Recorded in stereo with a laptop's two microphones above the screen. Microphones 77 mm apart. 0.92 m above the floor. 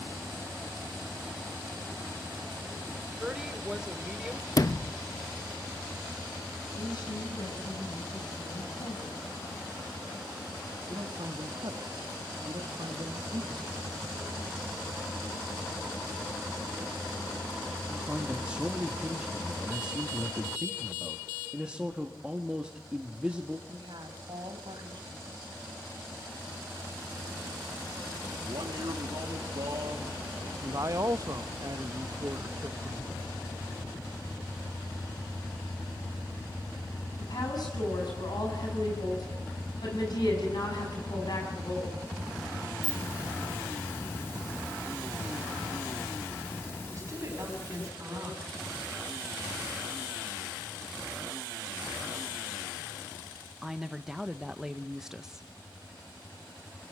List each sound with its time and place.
3.2 s a woman speaking: 10° right (ahead or behind), 3 m
4.6 s a sliding door: 45° left (ahead or behind), 0.8 m
6.8 s a woman speaking: 65° left (ahead or behind), 6 m
10.9 s a man speaking: 75° right (ahead or behind), 1.1 m
17.9 s a man speaking: 15° right (ahead or behind), 1.7 m
23.7 s a woman speaking: 85° right, 5 m
28.4 s a man speaking: 65° right (ahead or behind), 2.5 m
30.6 s a man speaking: 45° right (ahead or behind), 0.6 m
37.2 s a woman speaking: 55° left (ahead or behind), 8 m
42.8 s a hiss: 30° left (ahead or behind), 2.5 m
46.9 s a woman speaking: 40° right (ahead or behind), 6.5 m
53.6 s a woman speaking: 5° right (ahead or behind), 0.9 m